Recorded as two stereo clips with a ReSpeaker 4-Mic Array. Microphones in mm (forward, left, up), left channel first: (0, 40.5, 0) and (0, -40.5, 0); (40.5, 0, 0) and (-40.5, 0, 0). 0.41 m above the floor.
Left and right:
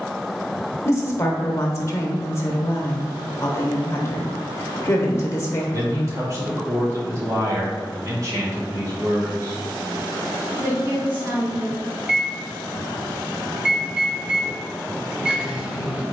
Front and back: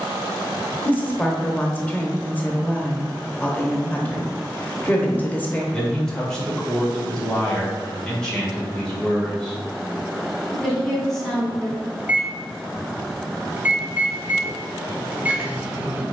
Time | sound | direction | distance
0.8 | a woman speaking | 60° left | 1.0 m
5.7 | a man speaking | 80° right | 1.5 m
10.5 | a woman speaking | 80° right | 1.4 m
12.0 | a microwave | 145° right | 0.9 m